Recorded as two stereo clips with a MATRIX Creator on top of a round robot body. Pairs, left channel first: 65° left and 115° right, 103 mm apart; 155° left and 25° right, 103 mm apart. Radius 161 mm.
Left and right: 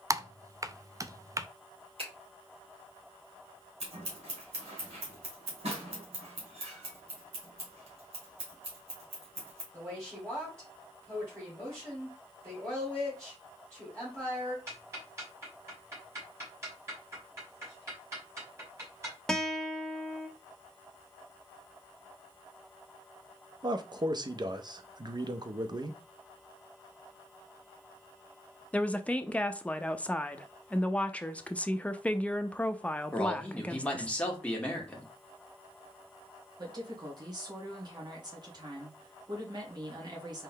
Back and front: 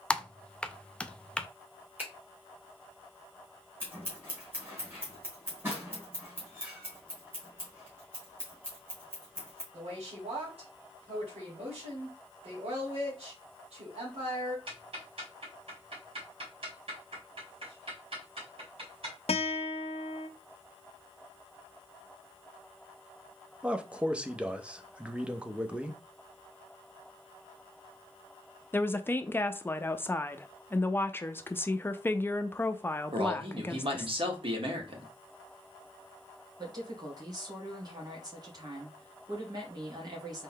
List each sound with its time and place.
0.1 s typing on a keyboard: 130° right, 0.6 m
2.0 s a finger snap: 95° right, 2.5 m
3.8 s scissors: 90° right, 3 m
9.7 s a woman speaking: 45° right, 3 m
14.7 s ticking: 50° right, 3.5 m
19.3 s a guitar: 150° left, 0.8 m
23.6 s a man speaking: 95° right, 0.9 m
28.7 s a woman speaking: 125° left, 0.7 m
33.1 s a man speaking: 10° right, 1.8 m
36.6 s a woman speaking: 70° right, 2.5 m